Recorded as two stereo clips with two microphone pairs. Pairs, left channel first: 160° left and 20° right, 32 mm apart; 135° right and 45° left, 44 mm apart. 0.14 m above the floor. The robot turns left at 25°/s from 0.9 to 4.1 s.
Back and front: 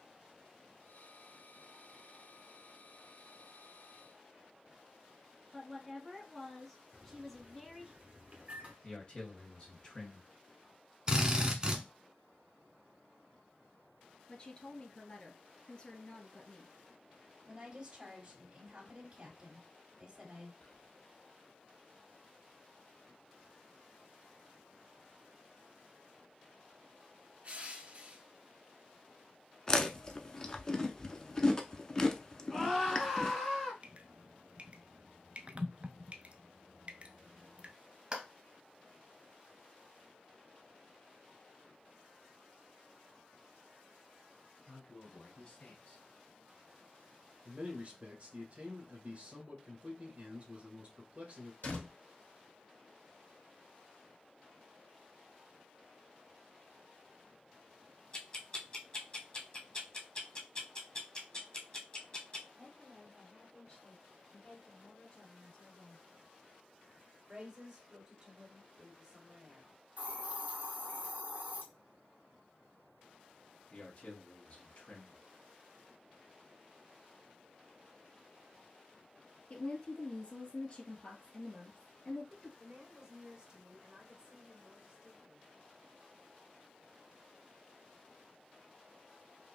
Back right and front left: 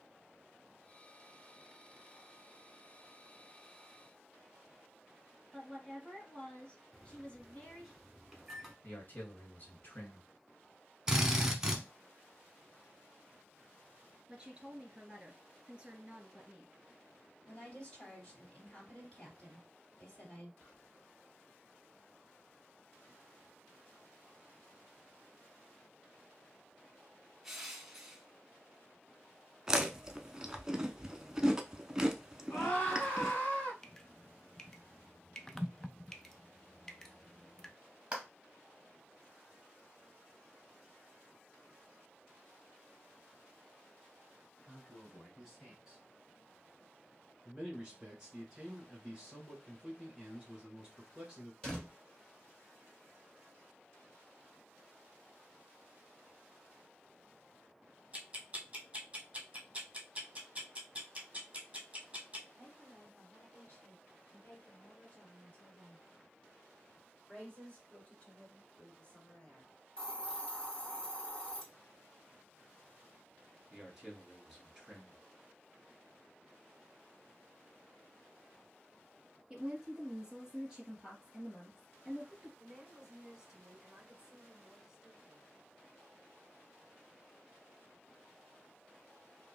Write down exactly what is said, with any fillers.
But whatever it was, he was a very... The artillery was in trim. But she told me her letter concerned none but me. When I discharged an incompetent captain, they said I'd... In many respects, the attainment of these somewhat conflicting ends was the most perplexing of... Phrases floated to him through the summer air. The artillery was in trim. It went through the measles and the chicken pox and the mumps, and the whooping. The man was nearest to me, and I could see him more distinctly.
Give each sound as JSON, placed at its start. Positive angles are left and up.
{"t": 5.5, "sound": "a woman speaking", "azimuth_deg": -135, "distance_m": 1.1}
{"t": 6.9, "sound": "a microwave", "azimuth_deg": -45, "distance_m": 1.1}
{"t": 8.8, "sound": "a man speaking", "azimuth_deg": -155, "distance_m": 1.6}
{"t": 11.1, "sound": "a drill", "azimuth_deg": -15, "distance_m": 0.9}
{"t": 14.3, "sound": "a woman speaking", "azimuth_deg": 110, "distance_m": 2.0}
{"t": 17.5, "sound": "a woman speaking", "azimuth_deg": -70, "distance_m": 2.5}
{"t": 20.6, "sound": "whispering", "azimuth_deg": 150, "distance_m": 2.5}
{"t": 27.4, "sound": "crushing", "azimuth_deg": -40, "distance_m": 0.9}
{"t": 29.7, "sound": "chewing", "azimuth_deg": 110, "distance_m": 0.5}
{"t": 32.5, "sound": "a scream", "azimuth_deg": -125, "distance_m": 1.2}
{"t": 33.8, "sound": "dripping", "azimuth_deg": -60, "distance_m": 0.5}
{"t": 38.1, "sound": "a clap", "azimuth_deg": 0, "distance_m": 1.3}
{"t": 44.7, "sound": "a man speaking", "azimuth_deg": 125, "distance_m": 2.5}
{"t": 47.5, "sound": "a man speaking", "azimuth_deg": -40, "distance_m": 1.5}
{"t": 51.6, "sound": "a door slam", "azimuth_deg": 145, "distance_m": 3.0}
{"t": 58.1, "sound": "ticking", "azimuth_deg": 105, "distance_m": 1.2}
{"t": 62.6, "sound": "a woman speaking", "azimuth_deg": -170, "distance_m": 1.5}
{"t": 67.3, "sound": "a woman speaking", "azimuth_deg": -75, "distance_m": 2.5}
{"t": 70.0, "sound": "a hiss", "azimuth_deg": -60, "distance_m": 1.5}
{"t": 73.7, "sound": "a man speaking", "azimuth_deg": 130, "distance_m": 2.5}
{"t": 79.5, "sound": "a woman speaking", "azimuth_deg": 115, "distance_m": 2.5}
{"t": 82.6, "sound": "a woman speaking", "azimuth_deg": -5, "distance_m": 1.1}